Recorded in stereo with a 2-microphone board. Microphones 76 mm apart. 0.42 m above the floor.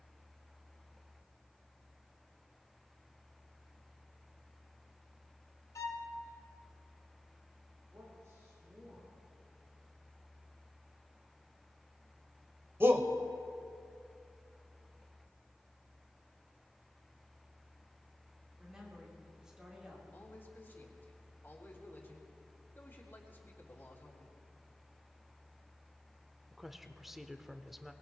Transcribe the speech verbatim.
Whoa! Remembering, started out. Always Christianity, always religion. Though we should like to speak of the laws often. The question proceeded from his memory.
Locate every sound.
5.8 s a violin: 45° left (ahead or behind), 1.8 m
7.9 s a man speaking: 40° right (ahead or behind), 6 m
12.8 s a shout: 30° right (ahead or behind), 1.4 m
18.6 s a woman speaking: 10° right (ahead or behind), 5 m
20.1 s a man speaking: 30° left (ahead or behind), 3 m
26.5 s a woman speaking: 5° right (ahead or behind), 0.8 m